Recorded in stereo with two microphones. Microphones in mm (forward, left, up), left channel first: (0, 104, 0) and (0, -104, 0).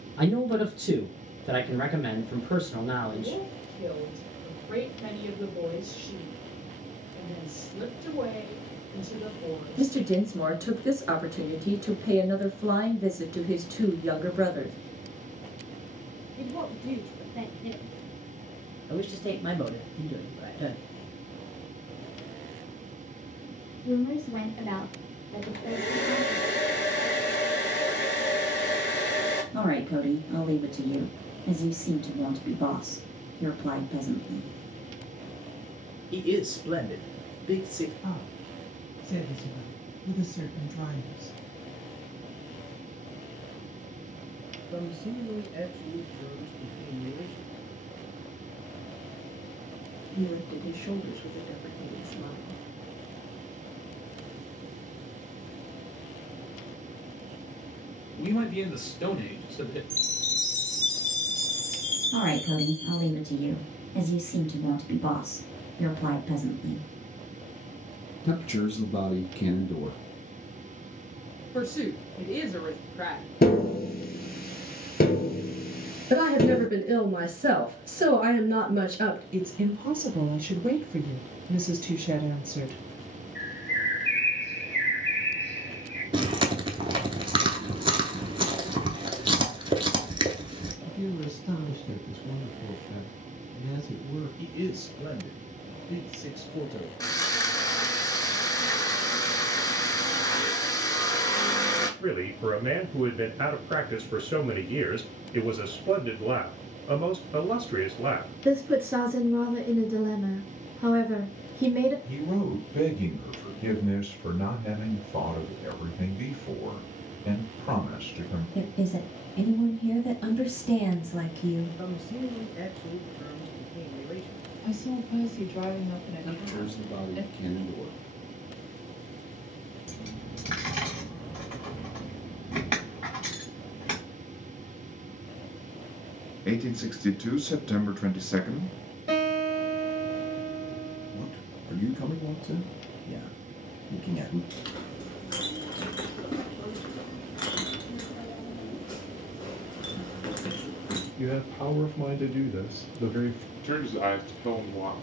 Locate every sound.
0.2 s a man speaking: 55° right (ahead or behind), 2 m
3.1 s a woman speaking: 40° right (ahead or behind), 2 m
9.8 s a woman speaking: 15° right (ahead or behind), 1.1 m
16.4 s a woman speaking: 5° right (ahead or behind), 2.0 m
18.9 s a man speaking: 20° right (ahead or behind), 1.6 m
23.8 s a woman speaking: 35° left (ahead or behind), 1.9 m
25.4 s a hair dryer: 60° left (ahead or behind), 0.8 m
29.5 s a woman speaking: 20° right (ahead or behind), 1.8 m
36.1 s a man speaking: 20° right (ahead or behind), 1.2 m
38.0 s a woman speaking: 15° right (ahead or behind), 2.5 m
44.7 s a man speaking: 45° right (ahead or behind), 2.5 m
50.1 s a woman speaking: 15° left (ahead or behind), 1.3 m
58.2 s a man speaking: 40° left (ahead or behind), 1.8 m
59.9 s a chime: 40° left (ahead or behind), 1.0 m
62.1 s a woman speaking: 55° left (ahead or behind), 2 m
68.2 s a man speaking: 30° left (ahead or behind), 1.8 m
71.5 s a woman speaking: 15° left (ahead or behind), 1.1 m
73.4 s tapping: 45° left (ahead or behind), 0.5 m
76.1 s a woman speaking: 45° right (ahead or behind), 1.8 m
79.3 s a woman speaking: 45° right (ahead or behind), 1.4 m
83.3 s a bird: 60° left (ahead or behind), 1.2 m
86.1 s chewing: 25° right (ahead or behind), 0.6 m
90.8 s a woman speaking: 15° right (ahead or behind), 2.5 m
94.4 s a man speaking: 10° right (ahead or behind), 2.5 m
97.0 s sawing: 15° left (ahead or behind), 0.6 m
102.0 s a man speaking: 25° right (ahead or behind), 1.2 m
108.5 s a woman speaking: 10° right (ahead or behind), 1.3 m
112.0 s a man speaking: 35° right (ahead or behind), 2.5 m
118.5 s a woman speaking: 30° left (ahead or behind), 2 m
121.8 s a man speaking: centre (ahead or behind), 1.6 m
124.6 s a woman speaking: 35° left (ahead or behind), 2 m
126.2 s a man speaking: 25° left (ahead or behind), 1.5 m
129.9 s a dropped coin: 35° right (ahead or behind), 1.9 m
136.4 s a man speaking: 5° right (ahead or behind), 1.1 m
139.1 s a guitar: 55° right (ahead or behind), 1.8 m
141.1 s a man speaking: 40° left (ahead or behind), 1.5 m
144.5 s a clink: 20° left (ahead or behind), 0.9 m
151.2 s a man speaking: 10° right (ahead or behind), 2 m
153.6 s a man speaking: 40° left (ahead or behind), 1.3 m